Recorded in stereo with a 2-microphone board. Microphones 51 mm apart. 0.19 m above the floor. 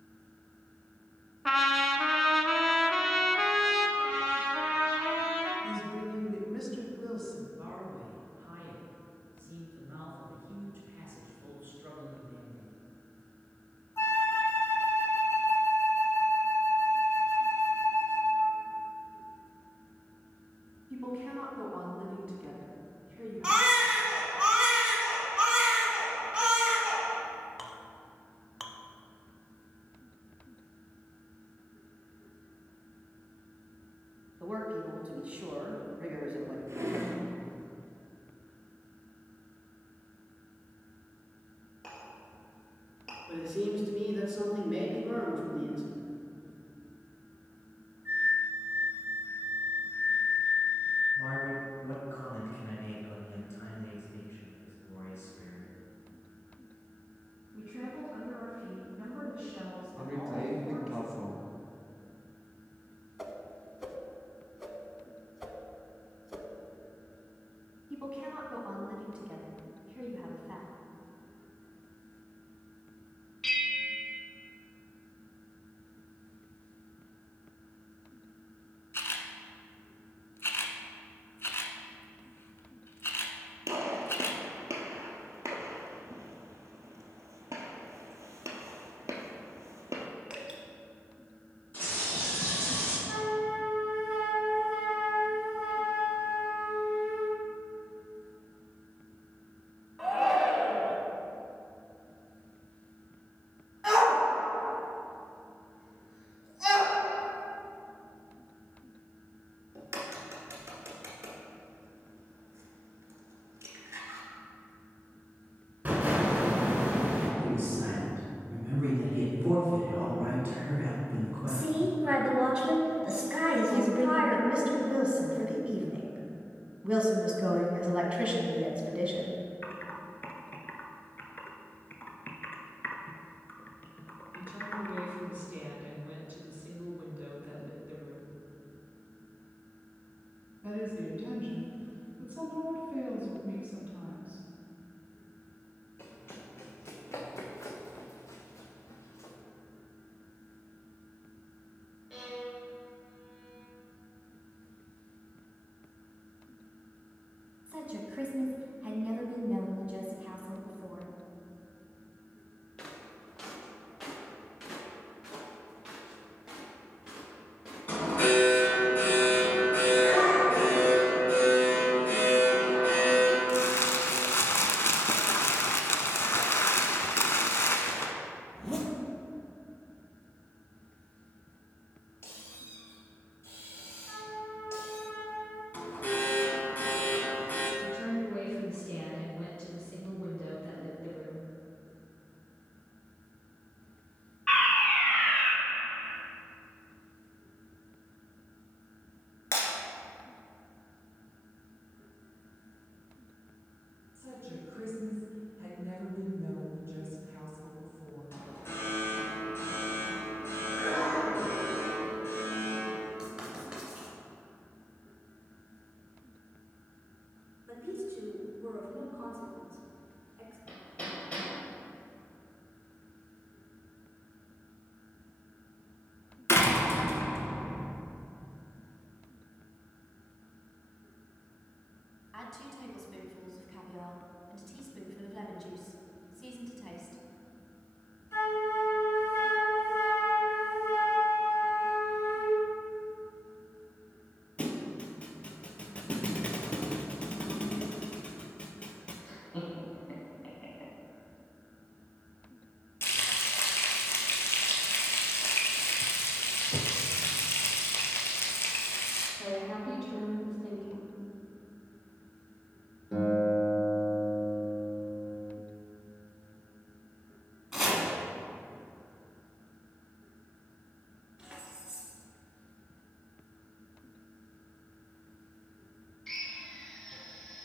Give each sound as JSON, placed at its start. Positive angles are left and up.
{"t": 1.4, "sound": "a trumpet", "side_deg": 0, "distance_m": 0.6}
{"t": 4.0, "sound": "a trumpet", "side_deg": -20, "distance_m": 2.0}
{"t": 5.6, "sound": "a woman speaking", "side_deg": 5, "distance_m": 1.3}
{"t": 7.6, "sound": "a man speaking", "side_deg": -45, "distance_m": 2.5}
{"t": 14.0, "sound": "a flute", "side_deg": 60, "distance_m": 0.7}
{"t": 20.9, "sound": "a woman speaking", "side_deg": -25, "distance_m": 1.5}
{"t": 23.4, "sound": "a baby crying", "side_deg": -20, "distance_m": 1.3}
{"t": 27.6, "sound": "a clink", "side_deg": 0, "distance_m": 0.6}
{"t": 34.4, "sound": "a man speaking", "side_deg": -25, "distance_m": 1.2}
{"t": 36.7, "sound": "a drawer", "side_deg": -70, "distance_m": 1.1}
{"t": 41.8, "sound": "a clink", "side_deg": 10, "distance_m": 2.5}
{"t": 43.3, "sound": "a man speaking", "side_deg": -5, "distance_m": 2.5}
{"t": 48.0, "sound": "a flute", "side_deg": -30, "distance_m": 1.8}
{"t": 51.1, "sound": "a man speaking", "side_deg": 60, "distance_m": 2.0}
{"t": 57.5, "sound": "a woman speaking", "side_deg": -20, "distance_m": 2.0}
{"t": 60.0, "sound": "a man speaking", "side_deg": -5, "distance_m": 1.1}
{"t": 63.2, "sound": "a whoosh", "side_deg": -5, "distance_m": 0.6}
{"t": 67.9, "sound": "a woman speaking", "side_deg": -20, "distance_m": 1.3}
{"t": 73.4, "sound": "a bell", "side_deg": 5, "distance_m": 0.6}
{"t": 78.9, "sound": "a camera shutter", "side_deg": 55, "distance_m": 0.6}
{"t": 83.7, "sound": "a gunshot", "side_deg": -85, "distance_m": 1.0}
{"t": 90.3, "sound": "dripping", "side_deg": -20, "distance_m": 1.1}
{"t": 91.7, "sound": "a bird", "side_deg": 30, "distance_m": 2.5}
{"t": 93.1, "sound": "a flute", "side_deg": -20, "distance_m": 1.6}
{"t": 100.0, "sound": "a shout", "side_deg": 0, "distance_m": 1.1}
{"t": 103.8, "sound": "a shout", "side_deg": -10, "distance_m": 1.4}
{"t": 109.8, "sound": "a crack", "side_deg": -60, "distance_m": 1.4}
{"t": 115.8, "sound": "an explosion", "side_deg": -35, "distance_m": 1.6}
{"t": 117.4, "sound": "a man speaking", "side_deg": -30, "distance_m": 2.0}
{"t": 121.5, "sound": "a woman speaking", "side_deg": -20, "distance_m": 1.0}
{"t": 123.7, "sound": "a woman speaking", "side_deg": -20, "distance_m": 1.2}
{"t": 129.6, "sound": "typing on a keyboard", "side_deg": 40, "distance_m": 0.7}
{"t": 134.3, "sound": "a woman speaking", "side_deg": -35, "distance_m": 1.9}
{"t": 140.6, "sound": "a woman speaking", "side_deg": -30, "distance_m": 2.0}
{"t": 146.0, "sound": "running footsteps", "side_deg": 45, "distance_m": 1.9}
{"t": 152.1, "sound": "a violin", "side_deg": -5, "distance_m": 2.5}
{"t": 157.7, "sound": "a woman speaking", "side_deg": -30, "distance_m": 1.2}
{"t": 162.8, "sound": "footsteps", "side_deg": 15, "distance_m": 1.7}
{"t": 167.9, "sound": "an alarm", "side_deg": 35, "distance_m": 2.5}
{"t": 173.5, "sound": "crumpling", "side_deg": 55, "distance_m": 0.5}
{"t": 178.5, "sound": "a zipper", "side_deg": 10, "distance_m": 1.3}
{"t": 182.2, "sound": "a squeak", "side_deg": 55, "distance_m": 2.5}
{"t": 184.1, "sound": "a flute", "side_deg": 25, "distance_m": 1.6}
{"t": 185.7, "sound": "an alarm", "side_deg": 35, "distance_m": 0.9}
{"t": 187.8, "sound": "a woman speaking", "side_deg": 20, "distance_m": 1.3}
{"t": 194.5, "sound": "a fire alarm", "side_deg": 15, "distance_m": 2.0}
{"t": 199.5, "sound": "breaking glass", "side_deg": 65, "distance_m": 1.5}
{"t": 204.2, "sound": "a woman speaking", "side_deg": -45, "distance_m": 2.0}
{"t": 208.3, "sound": "an alarm", "side_deg": 50, "distance_m": 2.5}
{"t": 213.2, "sound": "writing", "side_deg": -15, "distance_m": 2.0}
{"t": 217.7, "sound": "a woman speaking", "side_deg": -50, "distance_m": 1.7}
{"t": 220.7, "sound": "hammering", "side_deg": 25, "distance_m": 2.5}
{"t": 226.5, "sound": "a door slam", "side_deg": 60, "distance_m": 1.3}
{"t": 232.3, "sound": "a woman speaking", "side_deg": 5, "distance_m": 1.4}
{"t": 238.3, "sound": "a flute", "side_deg": 60, "distance_m": 2.0}
{"t": 244.6, "sound": "a thud", "side_deg": 25, "distance_m": 0.9}
{"t": 249.2, "sound": "laughter", "side_deg": 25, "distance_m": 1.4}
{"t": 253.0, "sound": "frying", "side_deg": 55, "distance_m": 0.9}
{"t": 259.4, "sound": "a woman speaking", "side_deg": -5, "distance_m": 2.5}
{"t": 263.1, "sound": "a guitar", "side_deg": -5, "distance_m": 2.5}
{"t": 267.7, "sound": "chopping", "side_deg": -5, "distance_m": 1.8}
{"t": 271.4, "sound": "keys jangling", "side_deg": -15, "distance_m": 1.7}
{"t": 276.3, "sound": "a drill", "side_deg": 10, "distance_m": 0.9}